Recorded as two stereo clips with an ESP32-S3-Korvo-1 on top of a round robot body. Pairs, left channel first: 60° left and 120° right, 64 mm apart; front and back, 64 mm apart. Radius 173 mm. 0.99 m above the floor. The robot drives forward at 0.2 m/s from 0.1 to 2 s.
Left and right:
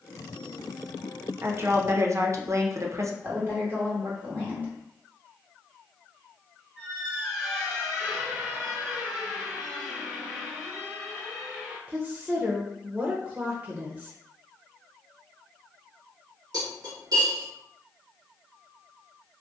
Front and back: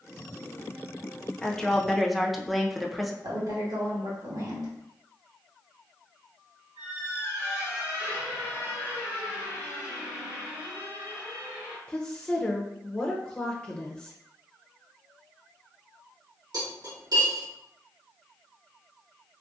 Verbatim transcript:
After all, bettors are to blame for the present. But we better go and work the land. Consider what o'clock it is.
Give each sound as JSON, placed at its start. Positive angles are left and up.
{"t": 1.4, "sound": "a woman speaking", "azimuth_deg": -80, "distance_m": 0.7}
{"t": 3.2, "sound": "a woman speaking", "azimuth_deg": 180, "distance_m": 1.6}
{"t": 6.8, "sound": "a squeak", "azimuth_deg": 165, "distance_m": 1.9}
{"t": 11.9, "sound": "a woman speaking", "azimuth_deg": -70, "distance_m": 0.7}
{"t": 16.5, "sound": "cutlery clinking", "azimuth_deg": -150, "distance_m": 1.5}